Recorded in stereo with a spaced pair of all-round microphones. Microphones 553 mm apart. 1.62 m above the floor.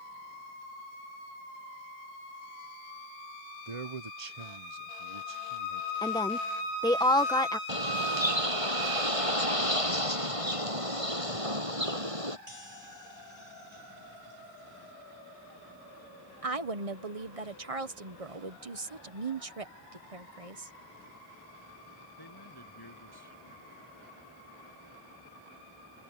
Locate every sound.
3.7 s a man speaking: 70° right (ahead or behind)
6.0 s a woman speaking: 5° left (ahead or behind)
7.7 s a bird: 70° right (ahead or behind)
12.5 s a chime: 65° right (ahead or behind)
16.4 s a woman speaking: 80° right
22.2 s a man speaking: 40° left (ahead or behind)